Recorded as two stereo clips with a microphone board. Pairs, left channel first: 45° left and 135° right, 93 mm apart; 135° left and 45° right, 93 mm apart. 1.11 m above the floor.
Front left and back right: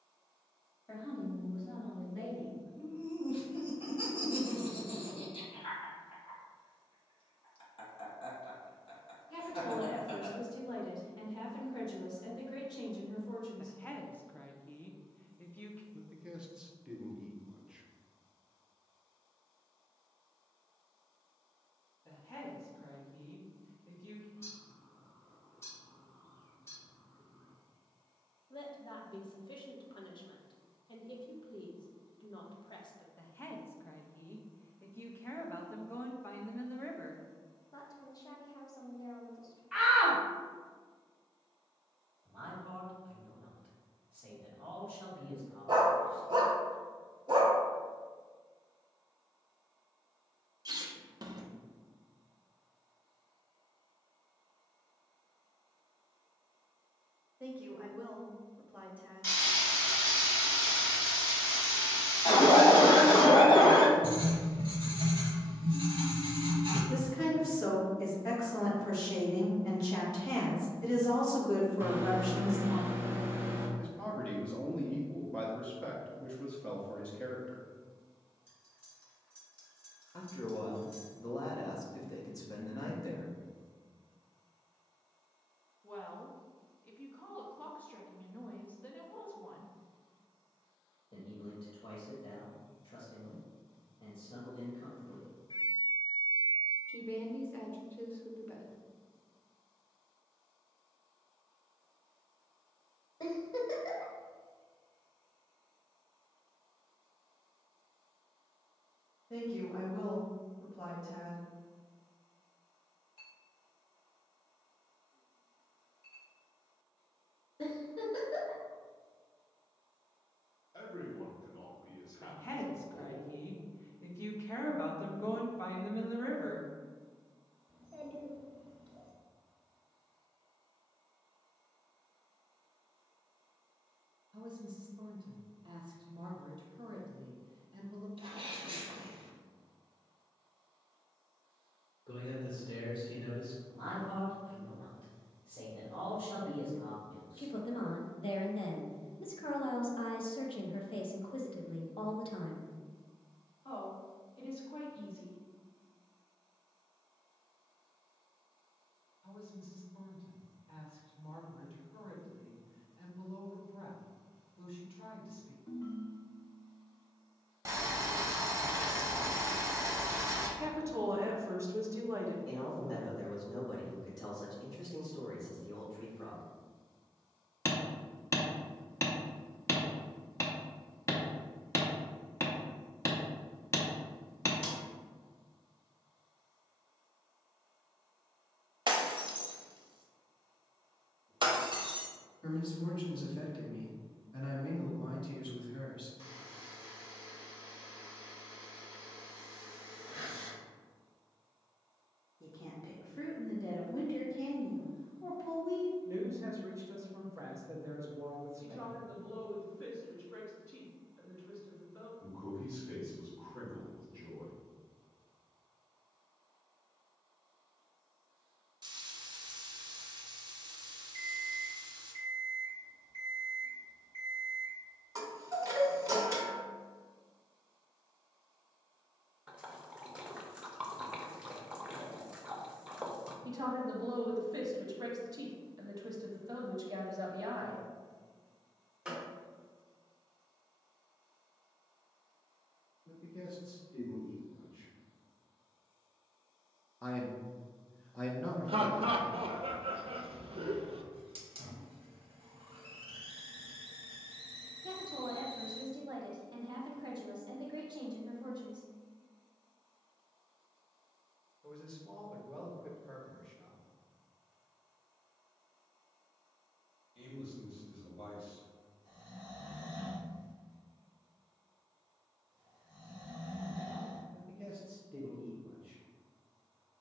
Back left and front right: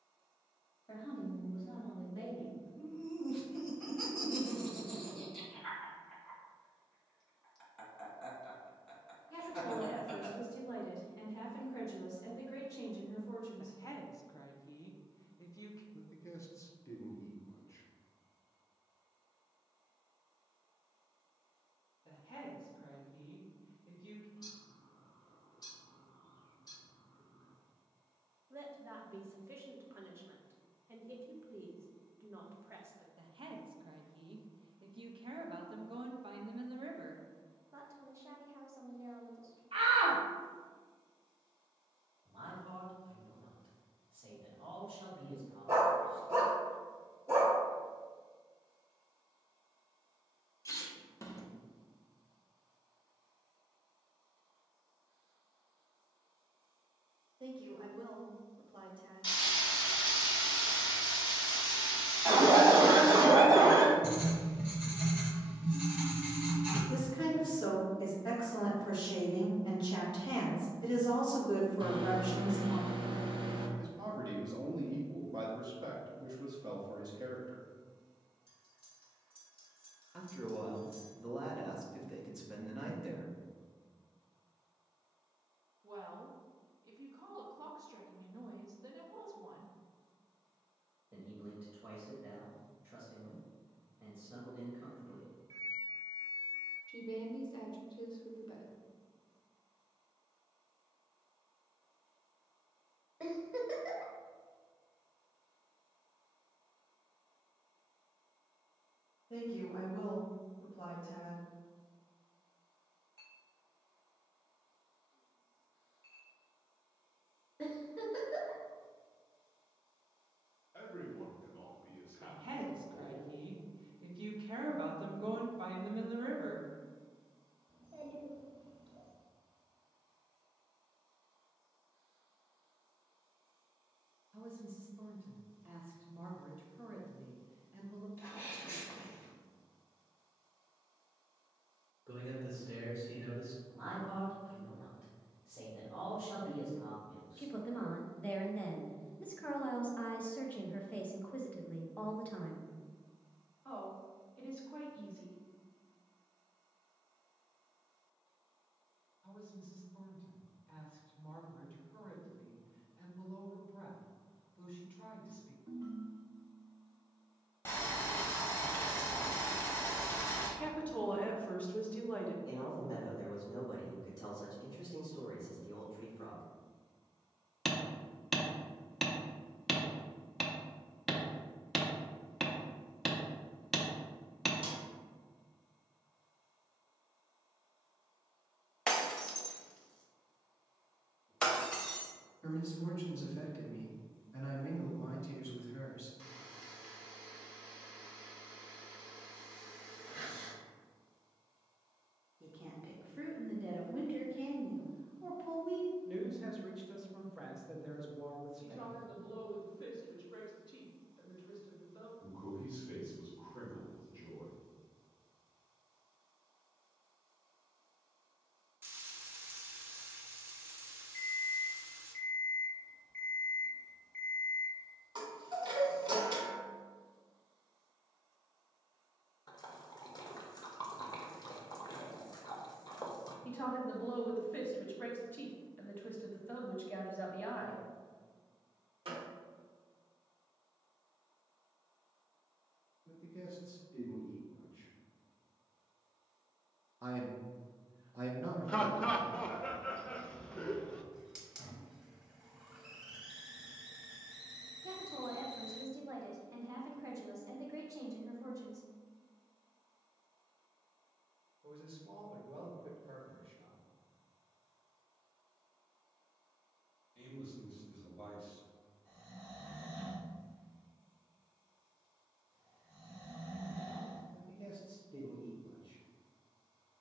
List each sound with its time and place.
0.9 s a woman speaking: 95° left, 1.7 m; by 2.7 s 90° left, 3 m
2.8 s laughter: 50° left, 1.8 m
9.3 s a woman speaking: 85° left, 1.7 m
13.6 s a woman speaking: 105° left, 0.5 m
15.9 s a man speaking: 150° left, 0.6 m
22.1 s a woman speaking: 100° left, 1.8 m
24.4 s a bird: 100° left, 0.7 m
28.5 s a woman speaking: 15° left, 0.8 m
33.2 s a woman speaking: 20° right, 0.6 m
37.7 s a woman speaking: 5° left, 0.9 m
39.7 s a shout: 50° right, 0.7 m
42.2 s a man speaking: 30° right, 1.2 m
45.7 s a dog barking: 105° right, 0.9 m
50.6 s a squeak: 175° right, 0.5 m
57.4 s a woman speaking: 65° right, 1.0 m
59.2 s frying: 105° left, 1.8 m
62.2 s an alarm: 10° left, 0.9 m
64.0 s writing: 120° right, 1.2 m
66.9 s a woman speaking: 95° left, 1.8 m
71.8 s a microwave: 70° right, 0.6 m
73.8 s a man speaking: 30° right, 0.9 m
78.5 s cutlery clinking: 115° left, 1.3 m
80.1 s a man speaking: 35° left, 0.8 m
85.8 s a woman speaking: 20° right, 0.8 m
91.1 s a man speaking: 30° left, 1.2 m
95.5 s a flute: 5° left, 0.5 m
96.9 s a woman speaking: 110° left, 0.8 m
103.2 s a giggle: 30° left, 1.2 m
109.3 s a woman speaking: 110° left, 1.1 m
113.2 s a clink: 75° left, 2.0 m
117.6 s a giggle: 60° left, 1.6 m
120.7 s a man speaking: 75° left, 1.1 m
122.2 s a woman speaking: 15° right, 0.8 m
127.7 s a child speaking: 35° right, 1.1 m
134.3 s a woman speaking: 110° right, 1.1 m
138.2 s a sneeze: 150° right, 0.7 m
142.1 s a man speaking: 20° left, 1.0 m
143.7 s a man speaking: 40° left, 1.3 m
147.4 s a woman speaking: 60° left, 0.7 m
153.7 s a woman speaking: 60° left, 1.2 m
159.2 s a woman speaking: 60° left, 1.6 m
165.7 s a ringtone: straight ahead, 0.8 m
167.7 s boiling: 175° right, 0.8 m
170.6 s a woman speaking: 165° right, 0.6 m
172.4 s a man speaking: 90° left, 1.8 m
177.7 s hammering: 50° left, 0.6 m
184.6 s a snare drum: 35° right, 1.3 m
188.9 s breaking glass: 145° right, 0.7 m
192.4 s a man speaking: 75° left, 1.5 m
196.2 s a buzzer: 60° left, 1.6 m
202.4 s a woman speaking: 20° left, 0.9 m
206.1 s a man speaking: 125° right, 0.8 m
208.6 s a woman speaking: 100° left, 2.0 m
212.2 s a man speaking: 105° left, 1.5 m
218.8 s frying: 110° right, 0.6 m
221.1 s an alarm clock: 60° left, 1.3 m
225.2 s a chime: 80° right, 0.8 m
229.5 s a splash: 150° left, 0.6 m
233.4 s a woman speaking: 165° right, 0.8 m
239.1 s a gunshot: 55° right, 0.8 m
243.1 s a man speaking: 80° left, 1.8 m
247.0 s a man speaking: 15° right, 0.6 m
248.7 s laughter: 145° right, 0.5 m
251.1 s a hiss: 130° right, 0.8 m
254.8 s a woman speaking: 100° right, 1.0 m
261.6 s a man speaking: 40° right, 1.1 m
267.1 s a man speaking: 65° left, 2.0 m
269.1 s snoring: 70° left, 1.8 m
274.3 s a man speaking: 125° left, 0.8 m